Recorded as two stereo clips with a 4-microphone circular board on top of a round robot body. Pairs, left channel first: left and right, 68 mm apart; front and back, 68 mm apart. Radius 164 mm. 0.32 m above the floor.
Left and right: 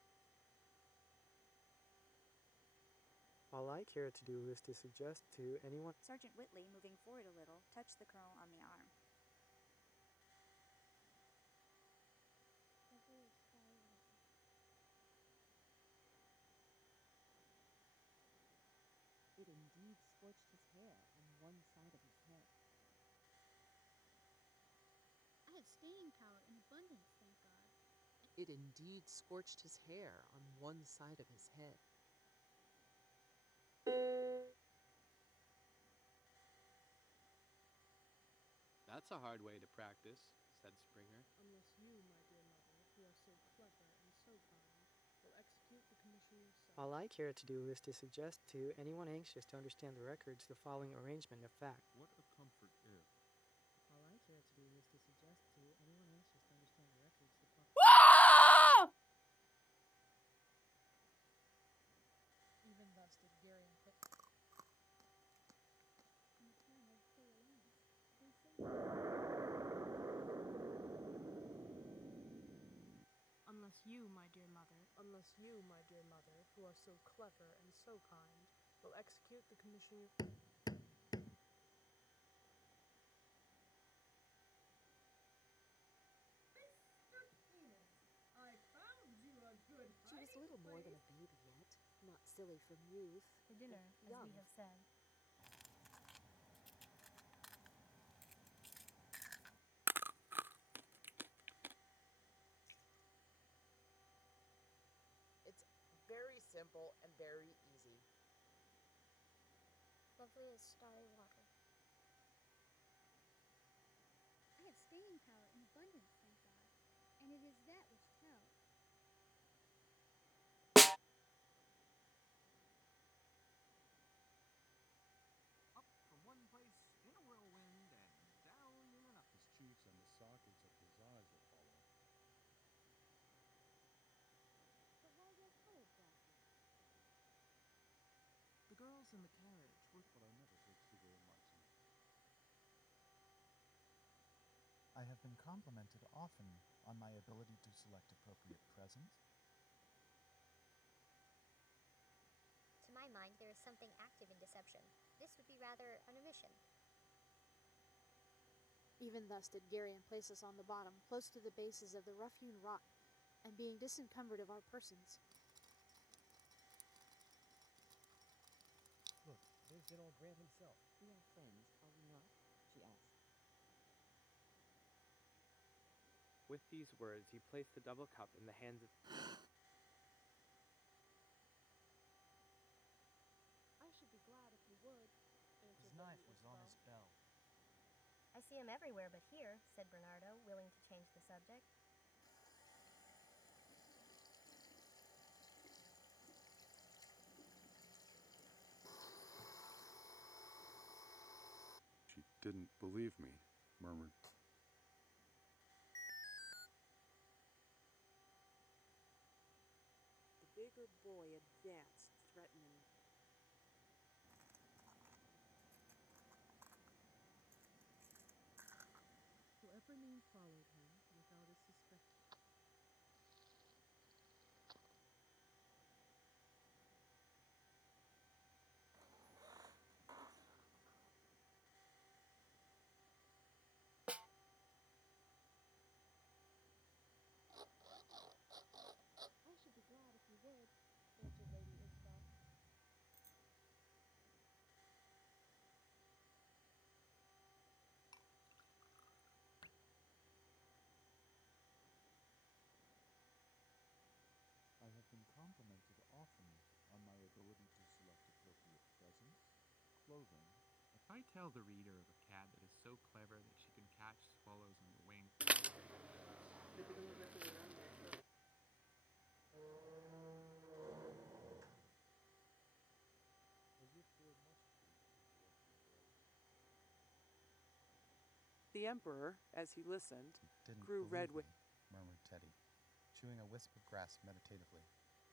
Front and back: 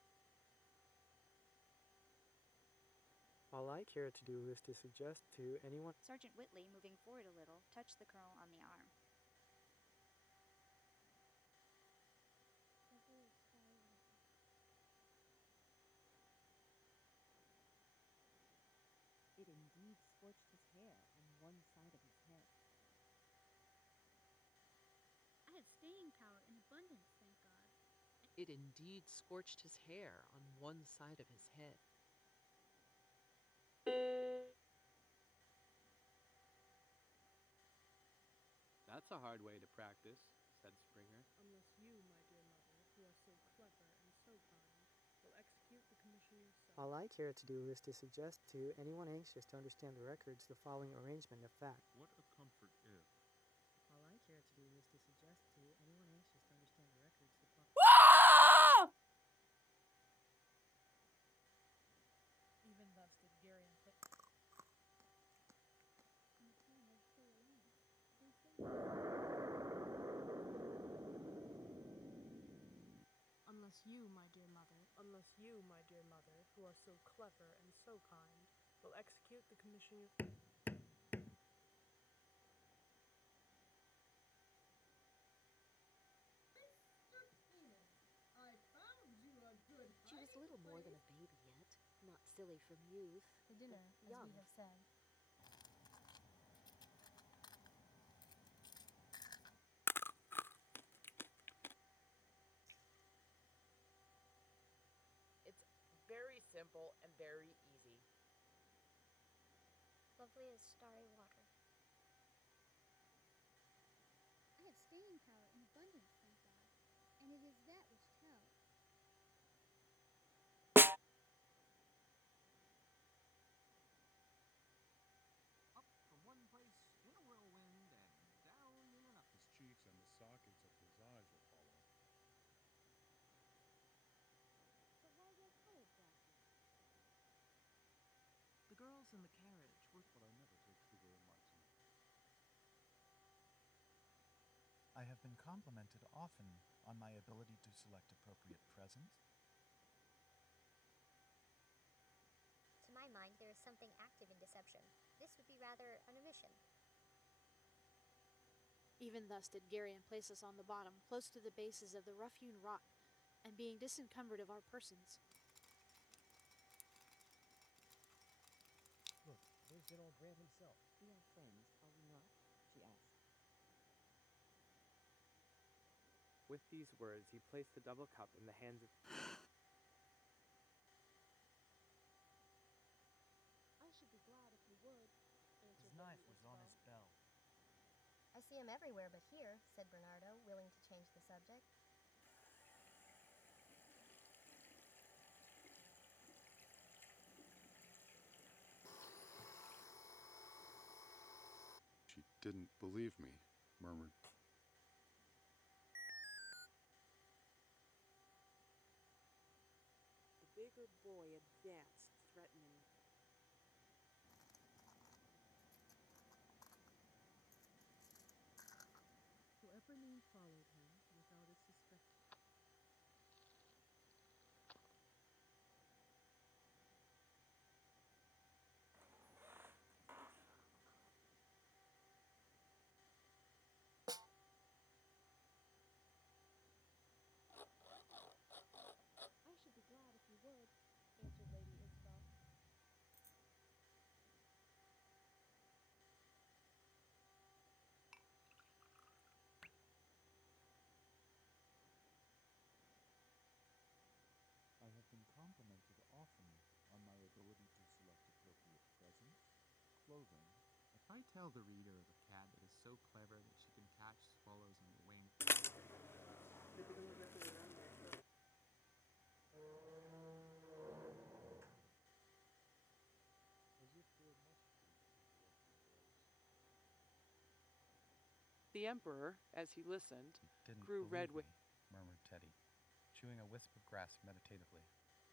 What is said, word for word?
All I care to do is to suggest to anyone... Sergeant Whitley, moving forward a little, touched the colonel on the arm. It indeed scorched his hair on one side of his head. I have staying power in abundance, thank God. It indeed scorched his hair on one side of his head. That's a hard way to practice, said Springer. Unless you, my dear mother, who are so clever and so kind, will execute the commission yourself. All I care to do is to suggest to anyone anxious to understand the records the following arrangement of fact. What a comfort if... All I care to do is to suggest to anyone anxious to understand the records the following... Even thus did Varian put... Unless you, my dear mother, unless you, my dear mother, who are so clever and so kind, will execute the commission you... Mister Enos, I found you a good hiding place. She was little more than a baby yet, not silly from youth. For dinner, as young. We have said. It's very simple and very easy. Lovely as starry water. I have staying power in abundance, thank God, and it is that which tells. Up from one place in a whirlwind and down in an up. His chiefs and the sockets of his eyes will follow. The girls in the carriage were, but I never did figure in my teeth. I have been complimented often on my ability to select appropriate presents. To my mind, there is something active in deception. This would be rather an omission. Even thus did Garion place us on the bottom, close to the bases of the rough-hewn rock, and being disencumbered of our persons. Look, there's General Grant himself. We are friends, are we not? She asked. With these words, he placed the double cup in the hands of... I should be glad if you would. His knife was on his belt. I see him everywhere but here, said Bernardo, willing to change the subject. She didn't believe me, murmured. The bigger boy advanced, threatening. Whoever name followed him without a suspect. I should be glad if you would, answered Lady Isabel. I have been complimented often on my ability to select appropriate presents, clothing. If I tell the reader of a cat that is so clever that she can catch swallows on the wing. As if there must be. The Emperor, as he listened, Didn't grew red with... murmured Teddy, chewing a wisp of grass meditatively.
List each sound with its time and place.
3.5 s a man speaking: 50° left
6.0 s a woman speaking: 110° left
12.9 s a woman speaking: 165° left
19.4 s a woman speaking: 60° right
25.5 s a woman speaking: 115° right
28.4 s a woman speaking: 75° right
33.9 s a piano: 105° right
38.9 s a man speaking: 175° right
41.4 s a woman speaking: 115° left
46.8 s a man speaking: 170° right
51.9 s a man speaking: 105° left
53.9 s a man speaking: 90° left
57.8 s a scream: 140° left
62.6 s a woman speaking: 120° right
64.0 s chewing: 130° right
66.4 s a woman speaking: 175° right
68.6 s an explosion: 135° right
73.5 s a woman speaking: 20° left
75.0 s a woman speaking: 55° left
80.2 s hammering: 65° left
86.5 s a shout: 35° right
90.1 s a woman speaking: 105° left
93.5 s a woman speaking: 30° left
95.4 s cutlery clinking: straight ahead
99.9 s chewing: 45° right
102.7 s a splash: 135° left
105.5 s a woman speaking: 115° left
110.2 s a woman speaking: 105° left
114.6 s a woman speaking: 140° left
120.8 s a snare drum: straight behind
125.8 s a man speaking: 140° left
129.3 s a man speaking: 90° right
135.0 s a woman speaking: 125° right
138.7 s a woman speaking: 75° left
140.1 s a man speaking: 105° right
144.9 s a man speaking: 85° left
148.5 s a whoosh: straight behind
152.8 s a woman speaking: 135° right
159.0 s a woman speaking: 90° left
165.3 s dripping: 90° right
169.2 s a man speaking: 40° right
171.0 s a man speaking: 130° right
176.5 s a man speaking: 145° left
179.0 s breathing: 85° right
183.8 s a woman speaking: 155° right
185.8 s a man speaking: 55° right
188.3 s a woman speaking: 35° left
192.2 s a running tap: 65° left
198.8 s a blender: 50° left
202.1 s a man speaking: 95° right
204.2 s a snare drum: 55° left
205.9 s an alarm: 125° left
210.4 s a woman speaking: 130° left
214.2 s cutlery clinking: 35° right
219.6 s a woman speaking: 50° right
222.1 s keys jangling: 70° right
228.9 s a squeak: 120° right
234.1 s a snare drum: 160° right
237.5 s an alarm clock: 60° right
239.4 s a woman speaking: 90° right
241.2 s a thud: 15° right
243.1 s a bicycle bell: 130° right
248.1 s a clink: 100° left
249.6 s dripping: 90° left
254.8 s a man speaking: 130° left
261.1 s a man speaking: 160° right
265.4 s dishes clattering: 30° right
269.5 s a squeak: 130° right
273.8 s a man speaking: 145° left
278.7 s a woman speaking: 115° left
280.4 s a man speaking: 70° right